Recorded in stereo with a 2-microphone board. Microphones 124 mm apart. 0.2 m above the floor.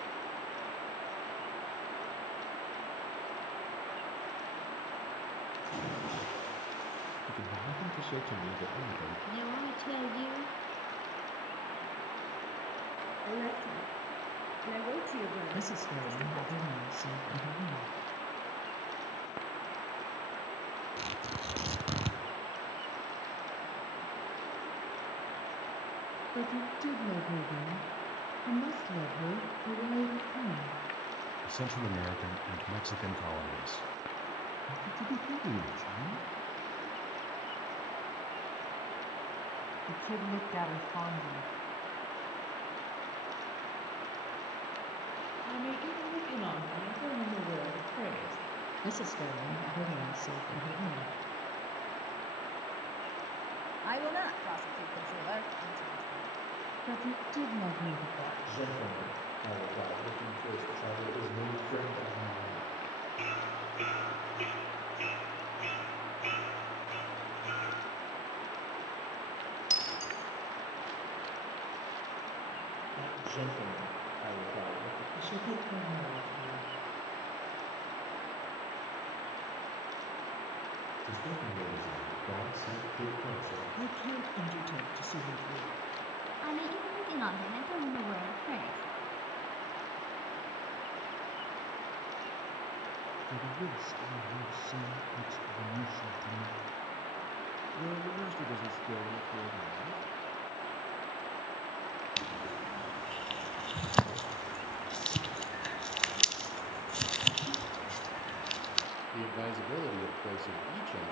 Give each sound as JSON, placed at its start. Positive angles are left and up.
{"t": 5.7, "sound": "a splash", "side_deg": 75, "distance_m": 7.5}
{"t": 7.3, "sound": "a man speaking", "side_deg": 45, "distance_m": 2.5}
{"t": 9.3, "sound": "a woman speaking", "side_deg": 45, "distance_m": 2.5}
{"t": 13.2, "sound": "a woman speaking", "side_deg": -20, "distance_m": 3.5}
{"t": 15.5, "sound": "a woman speaking", "side_deg": 20, "distance_m": 1.7}
{"t": 21.0, "sound": "tearing paper", "side_deg": -50, "distance_m": 0.6}
{"t": 26.4, "sound": "a woman speaking", "side_deg": 30, "distance_m": 3.0}
{"t": 31.4, "sound": "a man speaking", "side_deg": 10, "distance_m": 1.1}
{"t": 34.7, "sound": "a woman speaking", "side_deg": -25, "distance_m": 2.0}
{"t": 39.9, "sound": "a woman speaking", "side_deg": 15, "distance_m": 1.4}
{"t": 45.5, "sound": "a woman speaking", "side_deg": -5, "distance_m": 5.5}
{"t": 48.8, "sound": "a woman speaking", "side_deg": 30, "distance_m": 3.0}
{"t": 53.8, "sound": "a woman speaking", "side_deg": -20, "distance_m": 1.4}
{"t": 56.9, "sound": "a woman speaking", "side_deg": -25, "distance_m": 1.6}
{"t": 58.2, "sound": "a man speaking", "side_deg": 75, "distance_m": 8.5}
{"t": 63.2, "sound": "hammering", "side_deg": -65, "distance_m": 3.0}
{"t": 69.7, "sound": "breaking glass", "side_deg": 75, "distance_m": 4.0}
{"t": 73.0, "sound": "a man speaking", "side_deg": -70, "distance_m": 6.0}
{"t": 75.2, "sound": "a woman speaking", "side_deg": -75, "distance_m": 6.5}
{"t": 81.0, "sound": "a man speaking", "side_deg": 20, "distance_m": 8.0}
{"t": 83.8, "sound": "a woman speaking", "side_deg": 50, "distance_m": 3.0}
{"t": 86.4, "sound": "a woman speaking", "side_deg": -15, "distance_m": 2.0}
{"t": 93.3, "sound": "a man speaking", "side_deg": -30, "distance_m": 3.0}
{"t": 97.8, "sound": "a man speaking", "side_deg": 0, "distance_m": 2.0}
{"t": 102.2, "sound": "crushing", "side_deg": 5, "distance_m": 1.1}
{"t": 109.1, "sound": "a man speaking", "side_deg": 0, "distance_m": 4.0}